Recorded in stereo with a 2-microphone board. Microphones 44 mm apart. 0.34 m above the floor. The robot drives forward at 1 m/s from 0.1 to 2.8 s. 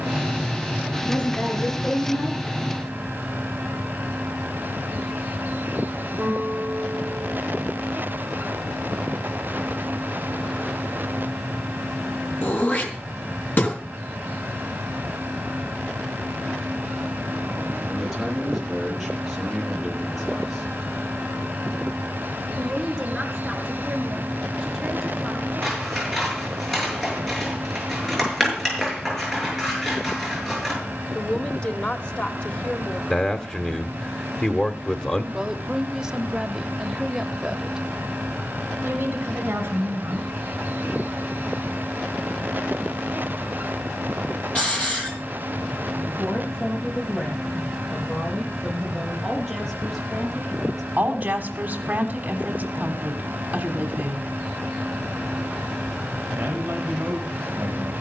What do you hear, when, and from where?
1.1 s a woman speaking: 40° left (ahead or behind), 4.5 m; by 2.4 s 30° left (ahead or behind), 5.5 m
6.2 s a guitar: 40° right (ahead or behind), 3.5 m
12.4 s throat clearing: 45° left (ahead or behind), 4 m
17.9 s a man speaking: centre (ahead or behind), 9.5 m
22.6 s a woman speaking: 10° right (ahead or behind), 5.5 m
25.6 s scissors: 10° left (ahead or behind), 7 m
31.1 s a woman speaking: 30° left (ahead or behind), 1.2 m
33.1 s a man speaking: 20° left (ahead or behind), 1.1 m
35.3 s a woman speaking: 15° right (ahead or behind), 1.1 m
38.8 s a woman speaking: 55° right (ahead or behind), 5.5 m
44.5 s a hiss: 30° left (ahead or behind), 6.5 m
46.0 s a woman speaking: 20° left (ahead or behind), 9 m
49.2 s a woman speaking: 5° left (ahead or behind), 7 m
51.0 s a woman speaking: 35° right (ahead or behind), 3 m
56.4 s a man speaking: 55° right (ahead or behind), 3 m